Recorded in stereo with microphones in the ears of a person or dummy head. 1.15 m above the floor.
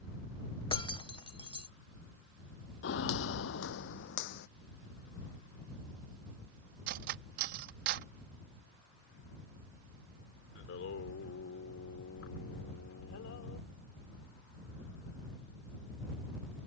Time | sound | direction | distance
0.7 | breaking glass | 20° left (ahead or behind) | ?
2.8 | footsteps | 65° left (ahead or behind) | ?
6.9 | cutlery clinking | 55° right (ahead or behind) | ?
10.6 | singing | 75° left (ahead or behind) | ?